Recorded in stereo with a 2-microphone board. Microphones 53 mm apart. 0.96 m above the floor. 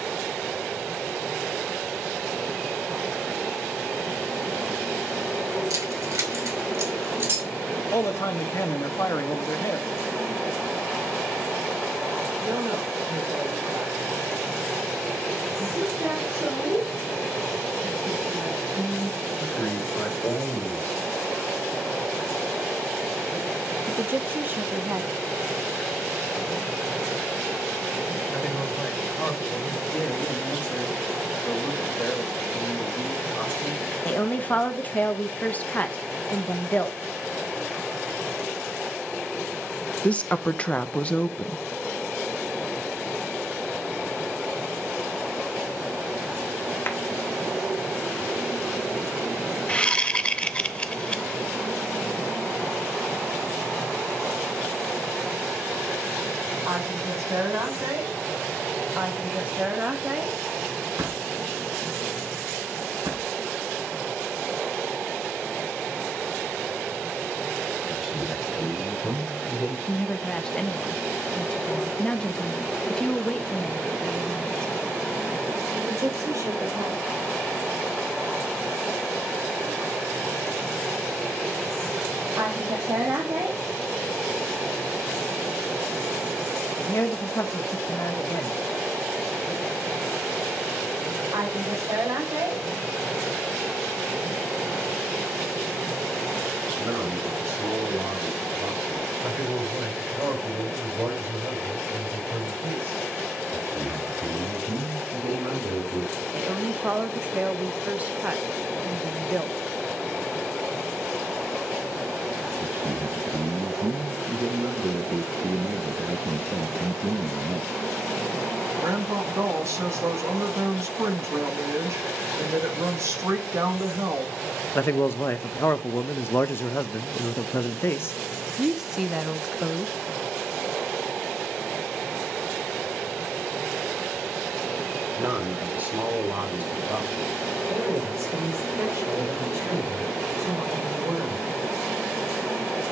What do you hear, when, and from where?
5.7 s keys jangling: 75° right (ahead or behind), 3 m; by 7.5 s 40° right (ahead or behind), 3 m
7.9 s a man speaking: 60° left (ahead or behind), 1.4 m
12.4 s a woman speaking: 80° right, 4 m
15.6 s a woman speaking: 65° right (ahead or behind), 4 m
19.4 s a man speaking: 40° left (ahead or behind), 2.5 m
23.9 s a woman speaking: 40° right (ahead or behind), 0.8 m
28.3 s a man speaking: 10° left (ahead or behind), 2.5 m
29.9 s a man speaking: 25° left (ahead or behind), 2.5 m
34.0 s a woman speaking: 30° left (ahead or behind), 1.1 m
40.0 s a woman speaking: 25° left (ahead or behind), 0.6 m
46.9 s a clap: 40° left (ahead or behind), 1.6 m
49.7 s a whoosh: 20° left (ahead or behind), 0.6 m
56.6 s a woman speaking: 60° right (ahead or behind), 4 m
59.0 s a woman speaking: 30° right (ahead or behind), 1.4 m
61.0 s a drawer: 85° right, 4.5 m
67.9 s a man speaking: 5° right (ahead or behind), 3 m
69.9 s a woman speaking: 15° left (ahead or behind), 0.9 m
75.8 s a woman speaking: 80° right, 4.5 m
82.4 s a woman speaking: 60° right (ahead or behind), 2 m
86.8 s a man speaking: 55° left (ahead or behind), 1.5 m
91.3 s a woman speaking: 80° right, 4 m
96.8 s a man speaking: 80° right, 4 m
99.2 s a man speaking: 45° right (ahead or behind), 4 m
103.5 s a man speaking: 60° right (ahead or behind), 5.5 m
106.3 s a woman speaking: 25° right (ahead or behind), 0.8 m
112.6 s a man speaking: 40° right (ahead or behind), 0.8 m
118.8 s a woman speaking: 60° right (ahead or behind), 1.6 m
124.8 s a man speaking: 45° left (ahead or behind), 0.6 m
128.6 s a woman speaking: 10° right (ahead or behind), 0.6 m
135.2 s a man speaking: 30° right (ahead or behind), 2.5 m
137.7 s a woman speaking: 60° right (ahead or behind), 3.5 m